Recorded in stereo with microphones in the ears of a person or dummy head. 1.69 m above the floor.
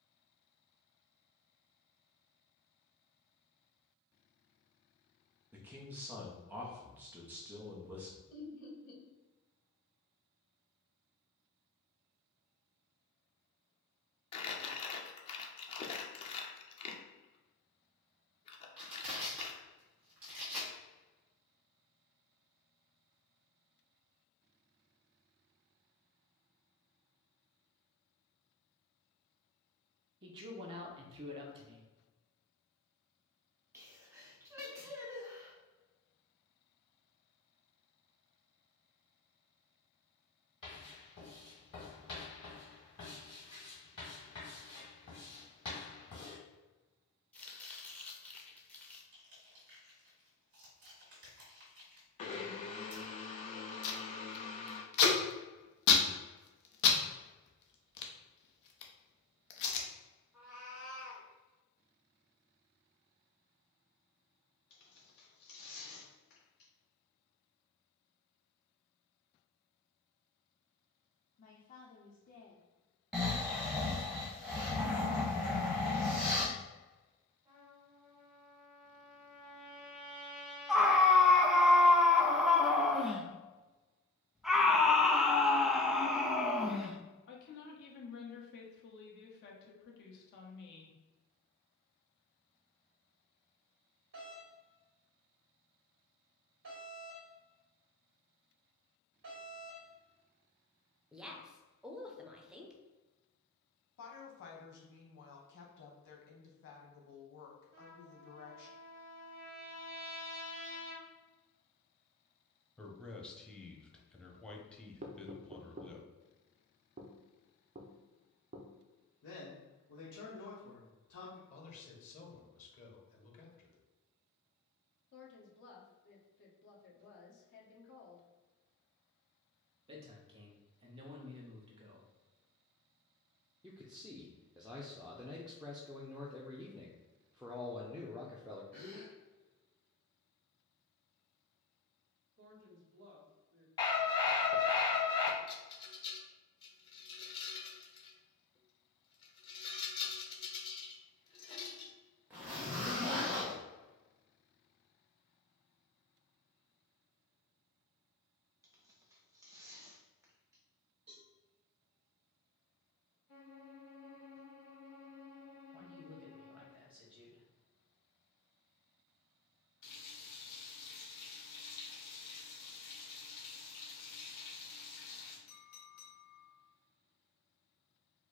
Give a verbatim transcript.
The king's son often stood still and listened. He drew one out and threw it up to me. My father is dead. I cannot even render faithfully the effect it produced on me. Yes, all of them, I think. Firefighters, meanwhile, kept up their indefatigable work under the direction. Her breast heaved, and her white teeth bit upon her lip. Then, when they turned northward, Tom... Father said someone must go and look after them. Thornton's bluff, if it bluff it was, had been called. Bedtime came, and no one made a move to go. You could see, as I saw, the night express going north every evening. For all one knew, Rockefeller... Thornton's bluff... It... Why do you look at me like that? Said Jude.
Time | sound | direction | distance
5.5 | a man speaking | 10° right (ahead or behind) | 0.7 m
8.3 | laughter | 45° left (ahead or behind) | 1.8 m
14.3 | crumpling | 30° left (ahead or behind) | 0.7 m
18.8 | crushing | 10° right (ahead or behind) | 1.2 m
30.2 | a man speaking | 30° right (ahead or behind) | 0.7 m
33.7 | a sneeze | 15° right (ahead or behind) | 1.1 m
40.6 | writing | 25° left (ahead or behind) | 1.7 m
47.3 | chopping | 5° left (ahead or behind) | 0.7 m
49.1 | crushing | 50° right (ahead or behind) | 1.9 m
52.2 | a blender | 35° left (ahead or behind) | 0.6 m
53.8 | tape being pulled | 60° left (ahead or behind) | 0.8 m
60.3 | a cat meowing | 5° right (ahead or behind) | 1.1 m
64.7 | tearing paper | 50° left (ahead or behind) | 1.6 m
71.4 | a man speaking | 45° left (ahead or behind) | 0.8 m
73.1 | snoring | 5° right (ahead or behind) | 1.1 m
77.5 | a trumpet | 25° right (ahead or behind) | 2.0 m
80.7 | a scream | 5° right (ahead or behind) | 0.5 m
87.3 | a woman speaking | 55° left (ahead or behind) | 1.2 m
94.1 | a doorbell | 65° right (ahead or behind) | 1.8 m
101.1 | a woman speaking | 5° right (ahead or behind) | 0.6 m
104.0 | a woman speaking | 60° left (ahead or behind) | 1.2 m
107.7 | a trumpet | 70° right (ahead or behind) | 1.3 m
112.8 | a man speaking | centre (ahead or behind) | 0.8 m
115.0 | knocking | 40° right (ahead or behind) | 0.6 m
119.2 | a man speaking | 85° left | 1.2 m
121.5 | a man speaking | 40° left (ahead or behind) | 1.4 m
125.1 | a woman speaking | 65° left (ahead or behind) | 1.6 m
129.9 | a man speaking | 30° right (ahead or behind) | 0.8 m
133.6 | a man speaking | 10° right (ahead or behind) | 0.6 m
138.7 | a gasp | 5° left (ahead or behind) | 1.2 m
142.4 | a woman speaking | 55° right (ahead or behind) | 1.3 m
143.8 | a scream | 20° left (ahead or behind) | 1.1 m
145.5 | a rattle | 25° left (ahead or behind) | 0.9 m
152.3 | a zipper | 15° right (ahead or behind) | 0.8 m
158.6 | tearing paper | 15° right (ahead or behind) | 0.6 m
161.1 | a cowbell | 10° right (ahead or behind) | 1.0 m
163.3 | a violin | 70° left (ahead or behind) | 1.9 m
165.7 | a man speaking | 10° right (ahead or behind) | 1.3 m
169.8 | a running tap | 45° left (ahead or behind) | 1.8 m
175.5 | a clink | 65° left (ahead or behind) | 1.8 m